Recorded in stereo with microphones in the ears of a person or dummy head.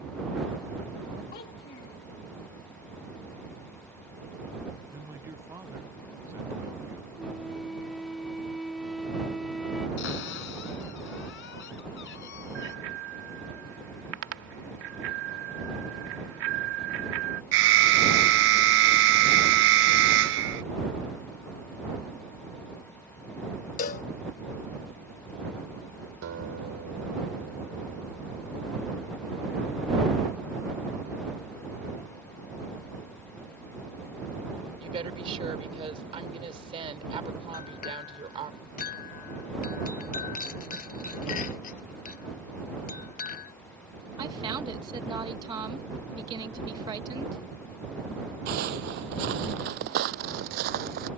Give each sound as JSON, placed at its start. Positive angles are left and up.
{"t": 1.3, "sound": "a child speaking", "side_deg": 25}
{"t": 4.9, "sound": "a man speaking", "side_deg": -15}
{"t": 7.2, "sound": "a flute", "side_deg": 5}
{"t": 10.0, "sound": "a cupboard door", "side_deg": 65}
{"t": 12.6, "sound": "a bicycle bell", "side_deg": -75}
{"t": 17.5, "sound": "an alarm", "side_deg": -65}
{"t": 23.8, "sound": "a cowbell", "side_deg": 50}
{"t": 26.2, "sound": "a guitar", "side_deg": -75}
{"t": 34.8, "sound": "a woman speaking", "side_deg": -30}
{"t": 37.5, "sound": "a clink", "side_deg": 45}
{"t": 44.2, "sound": "a woman speaking", "side_deg": -25}
{"t": 48.5, "sound": "footsteps", "side_deg": -45}